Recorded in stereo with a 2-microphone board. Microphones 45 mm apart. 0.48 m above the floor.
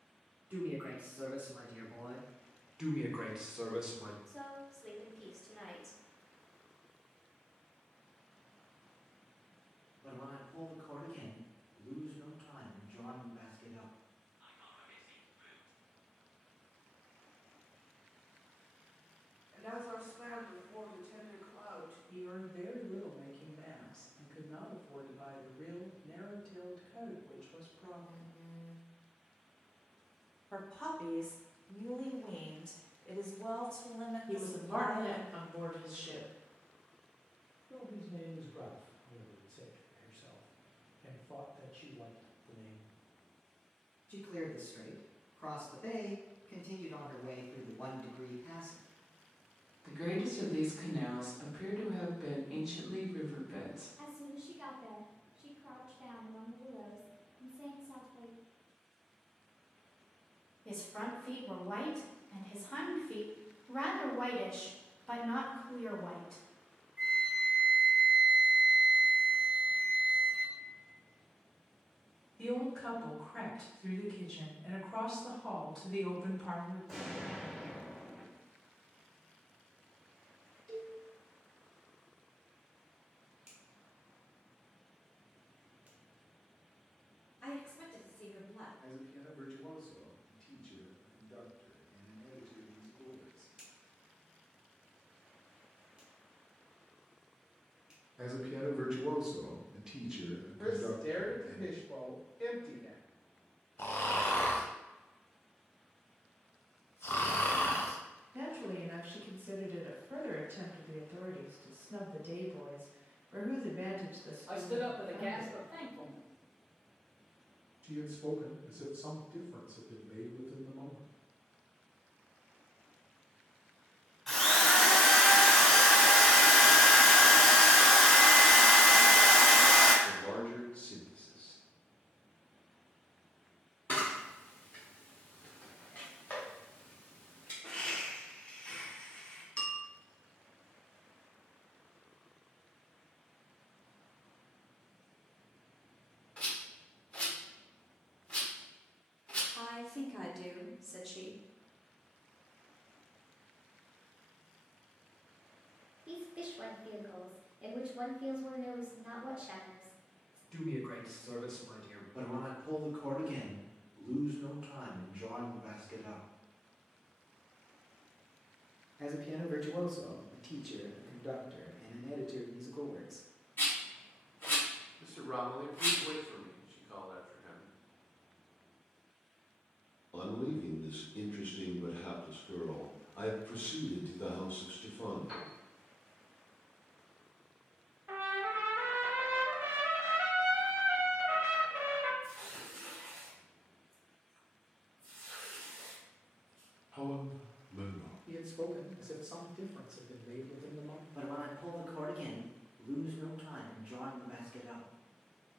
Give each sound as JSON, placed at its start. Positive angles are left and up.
{"t": 0.5, "sound": "a man speaking", "side_deg": -40, "distance_m": 1.0}
{"t": 2.8, "sound": "a man speaking", "side_deg": -15, "distance_m": 0.9}
{"t": 4.3, "sound": "a woman speaking", "side_deg": 5, "distance_m": 0.9}
{"t": 10.0, "sound": "a man speaking", "side_deg": 25, "distance_m": 1.5}
{"t": 14.4, "sound": "whispering", "side_deg": -30, "distance_m": 1.1}
{"t": 19.5, "sound": "a woman speaking", "side_deg": -30, "distance_m": 1.8}
{"t": 22.1, "sound": "a woman speaking", "side_deg": 15, "distance_m": 1.6}
{"t": 28.0, "sound": "a phone buzzing", "side_deg": 40, "distance_m": 1.2}
{"t": 30.5, "sound": "a woman speaking", "side_deg": 15, "distance_m": 1.2}
{"t": 34.3, "sound": "a woman speaking", "side_deg": -20, "distance_m": 0.8}
{"t": 37.7, "sound": "a man speaking", "side_deg": 15, "distance_m": 0.9}
{"t": 44.1, "sound": "a man speaking", "side_deg": 50, "distance_m": 1.6}
{"t": 49.8, "sound": "a woman speaking", "side_deg": -10, "distance_m": 1.4}
{"t": 54.0, "sound": "a woman speaking", "side_deg": -15, "distance_m": 0.7}
{"t": 60.6, "sound": "a woman speaking", "side_deg": 15, "distance_m": 1.6}
{"t": 67.0, "sound": "a flute", "side_deg": -40, "distance_m": 1.7}
{"t": 72.4, "sound": "a woman speaking", "side_deg": 10, "distance_m": 1.7}
{"t": 76.9, "sound": "an explosion", "side_deg": 0, "distance_m": 1.8}
{"t": 80.7, "sound": "a cowbell", "side_deg": 15, "distance_m": 1.6}
{"t": 83.5, "sound": "a finger snap", "side_deg": -35, "distance_m": 0.9}
{"t": 87.4, "sound": "a woman speaking", "side_deg": 25, "distance_m": 0.9}
{"t": 88.8, "sound": "a man speaking", "side_deg": 15, "distance_m": 1.8}
{"t": 93.6, "sound": "a finger snap", "side_deg": -20, "distance_m": 1.1}
{"t": 98.2, "sound": "a man speaking", "side_deg": -15, "distance_m": 0.9}
{"t": 100.6, "sound": "a woman speaking", "side_deg": 15, "distance_m": 1.7}
{"t": 103.8, "sound": "snoring", "side_deg": 70, "distance_m": 0.6}
{"t": 108.3, "sound": "a woman speaking", "side_deg": -55, "distance_m": 1.3}
{"t": 114.5, "sound": "a man speaking", "side_deg": -30, "distance_m": 1.6}
{"t": 117.8, "sound": "a man speaking", "side_deg": -45, "distance_m": 1.3}
{"t": 124.3, "sound": "a drill", "side_deg": 10, "distance_m": 0.8}
{"t": 130.1, "sound": "a man speaking", "side_deg": 30, "distance_m": 0.9}
{"t": 133.9, "sound": "a camera shutter", "side_deg": 40, "distance_m": 1.2}
{"t": 137.6, "sound": "laughter", "side_deg": 25, "distance_m": 0.7}
{"t": 139.6, "sound": "a bell", "side_deg": 25, "distance_m": 0.7}
{"t": 146.4, "sound": "a rattle", "side_deg": 25, "distance_m": 0.9}
{"t": 149.6, "sound": "a woman speaking", "side_deg": -5, "distance_m": 0.8}
{"t": 156.1, "sound": "a woman speaking", "side_deg": -30, "distance_m": 0.9}
{"t": 160.5, "sound": "a man speaking", "side_deg": 5, "distance_m": 1.4}
{"t": 162.1, "sound": "a man speaking", "side_deg": -25, "distance_m": 1.3}
{"t": 169.0, "sound": "a man speaking", "side_deg": -5, "distance_m": 1.0}
{"t": 173.6, "sound": "a rattle", "side_deg": 50, "distance_m": 1.6}
{"t": 175.0, "sound": "a man speaking", "side_deg": -15, "distance_m": 0.8}
{"t": 180.1, "sound": "a man speaking", "side_deg": 40, "distance_m": 0.9}
{"t": 185.3, "sound": "a piano", "side_deg": -5, "distance_m": 1.5}
{"t": 188.1, "sound": "a trumpet", "side_deg": -60, "distance_m": 0.6}
{"t": 192.2, "sound": "tearing paper", "side_deg": 15, "distance_m": 1.4}
{"t": 196.9, "sound": "a man speaking", "side_deg": -25, "distance_m": 1.2}
{"t": 198.3, "sound": "a man speaking", "side_deg": -20, "distance_m": 0.9}
{"t": 201.2, "sound": "a man speaking", "side_deg": -30, "distance_m": 1.2}